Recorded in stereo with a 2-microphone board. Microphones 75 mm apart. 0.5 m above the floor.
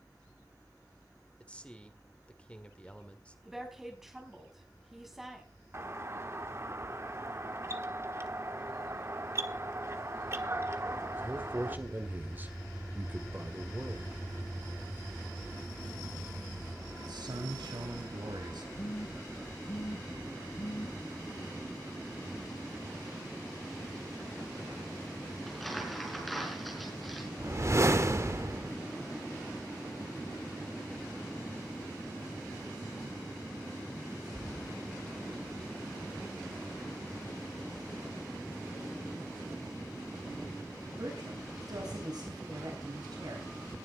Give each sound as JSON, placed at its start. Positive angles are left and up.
{"t": 1.4, "sound": "a man speaking", "side_deg": 15, "distance_m": 1.9}
{"t": 3.5, "sound": "a woman speaking", "side_deg": -5, "distance_m": 5.0}
{"t": 5.7, "sound": "a doorbell", "side_deg": -35, "distance_m": 1.3}
{"t": 11.1, "sound": "a man speaking", "side_deg": -25, "distance_m": 2.0}
{"t": 17.0, "sound": "a man speaking", "side_deg": -75, "distance_m": 2.5}
{"t": 18.8, "sound": "a phone buzzing", "side_deg": 65, "distance_m": 1.2}
{"t": 25.5, "sound": "crumpling", "side_deg": 0, "distance_m": 5.5}
{"t": 27.4, "sound": "a whoosh", "side_deg": -40, "distance_m": 1.0}
{"t": 34.3, "sound": "a bird", "side_deg": 15, "distance_m": 3.0}
{"t": 41.0, "sound": "a woman speaking", "side_deg": -65, "distance_m": 3.5}